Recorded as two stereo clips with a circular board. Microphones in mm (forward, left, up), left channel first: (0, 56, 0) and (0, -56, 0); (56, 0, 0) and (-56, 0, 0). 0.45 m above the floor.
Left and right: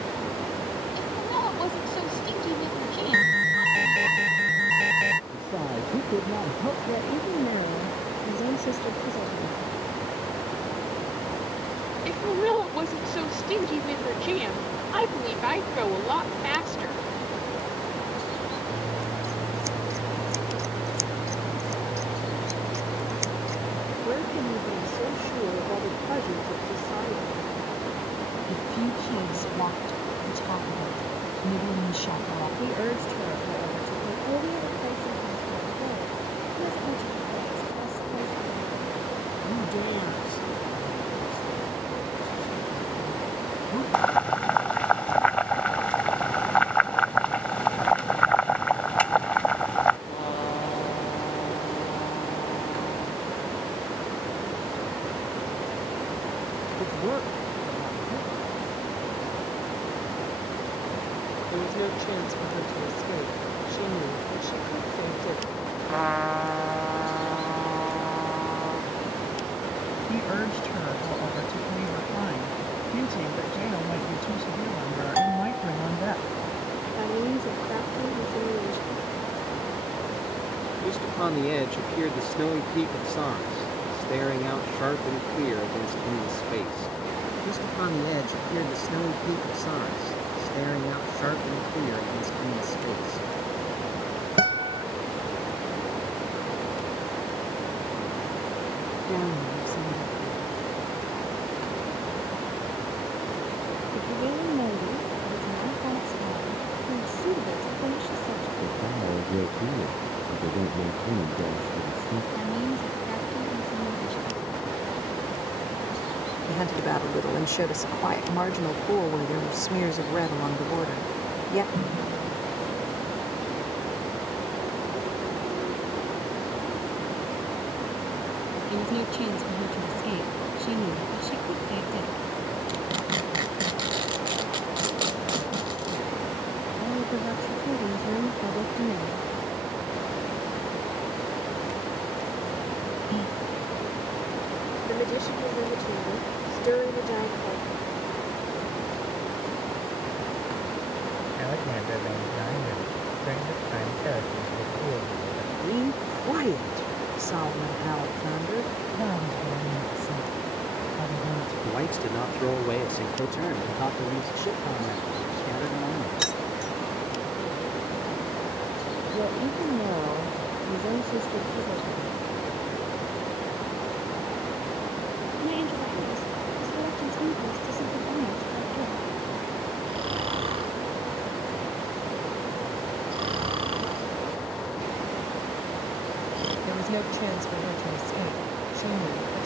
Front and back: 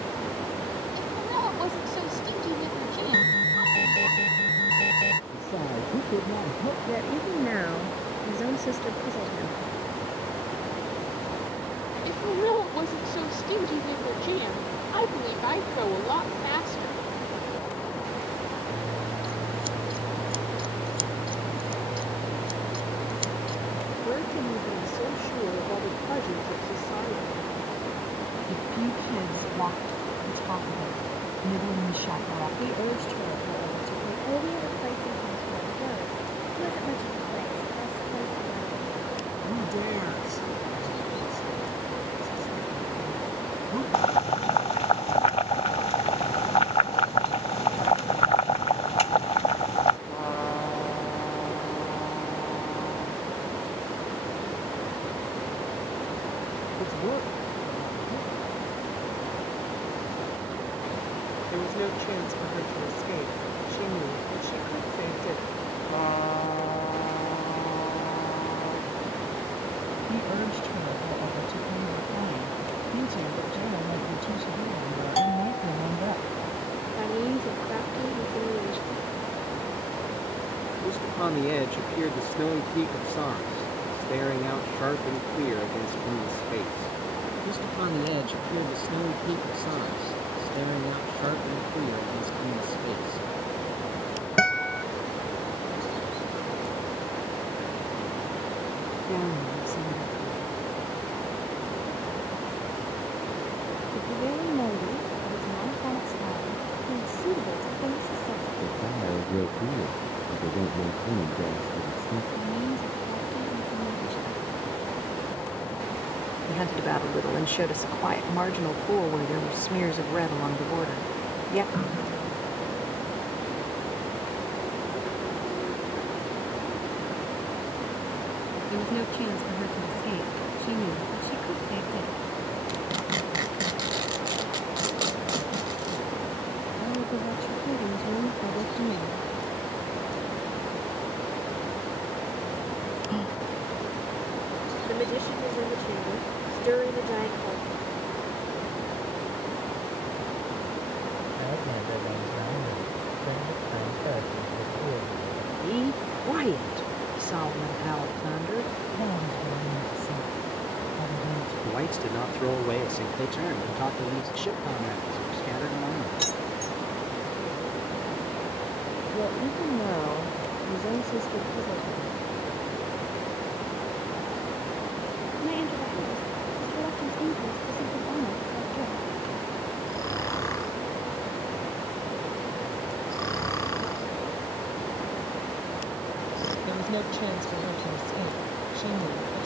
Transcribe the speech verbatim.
If the water wasn't so stinky with her jam, I'd be happy. Besides, he could not help that even now his own sister puzzled him. If Marilla wasn't so stingy with her jam, I believe I'd grow a lot faster. Where can you be so sure of all the pleasures of society? The three kids walked to talk about it. Mabel and Michelle directly urged her, however, to go only in a place in town for the day. He wasn't much of a place, less place for her. You dance, Elizabeth said. Good work. There was no chance for her to escape. She knew that she could save Dick. He urged her, however, to play more time, hinting that Dana might be too severe on her and might bring on Beth. By means of crafty insinuation. Just upon the edge appeared the snowy peak of Saris, staring out sharp and clear against endless space. Just upon the edge appeared the snowy peak of Saris, staring out sharp and clear against endless space. Down there, somewhere. The prevailing motive was an ironic time proved suitable to finish the subject. The flowers will cool, but they don't make any gas for the people. By means of crafty insinuation. They hunted about a little and showed us a quiet marginal pool where there were smears of red along the border. Yep. There was no chance for her to escape. She knew that she could save Dick. Oh, perhaps the children's room public domain. The magician was in the chamber, stirring the giant cauldron. Alexander then designed them, turned the kind characters to cool. Be quiet, Solomon Howell thundered. The whites did not throw away a single turn and caught the leaves of ship comrades scattered among them. Well, even now, his own sister puzzled him. Many of the house, his reluctance increased to something almost like this. There was no chance for her to escape. She knew that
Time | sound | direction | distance
0.9 | a woman speaking | 130° left | ?
3.1 | an alarm | 10° right | ?
5.3 | a man speaking | 10° right | ?
6.8 | a woman speaking | 90° left | ?
12.1 | a woman speaking | 10° right | ?
18.7 | scissors | 150° right | ?
24.1 | a woman speaking | 45° right | ?
28.5 | a woman speaking | 105° left | ?
32.6 | a woman speaking | 20° right | ?
34.2 | a woman speaking | 75° right | ?
39.4 | a man speaking | 125° left | ?
43.9 | boiling | 15° left | ?
50.1 | a trumpet | 65° left | ?
56.8 | a man speaking | 20° right | ?
61.5 | a woman speaking | 55° left | ?
65.9 | a trumpet | 5° right | ?
70.1 | a woman speaking | 170° left | ?
75.2 | a bell | 20° right | ?
77.0 | a woman speaking | 120° right | ?
80.8 | a man speaking | 30° left | ?
87.5 | a man speaking | 145° left | ?
94.4 | a guitar | 80° right | ?
99.0 | a woman speaking | 40° left | ?
104.0 | a woman speaking | 65° right | ?
108.6 | a man speaking | 65° right | ?
112.3 | a woman speaking | 5° left | ?
116.5 | a woman speaking | 60° left | ?
121.7 | a running tap | 100° right | ?
128.7 | a woman speaking | 75° right | ?
132.7 | tearing paper | 135° right | ?
136.8 | a woman speaking | 25° right | ?
143.1 | a gasp | 95° left | ?
144.9 | a woman speaking | 125° left | ?
151.4 | a man speaking | 165° right | ?
155.6 | a woman speaking | 115° right | ?
158.9 | a woman speaking | 5° right | ?
161.7 | a man speaking | 50° left | ?
163.2 | a man speaking | 80° left | ?
166.2 | keys jangling | 170° right | ?
169.1 | a woman speaking | 55° right | ?
175.4 | a woman speaking | 75° right | ?
179.9 | snoring | 60° right | ?
186.7 | a woman speaking | 145° right | ?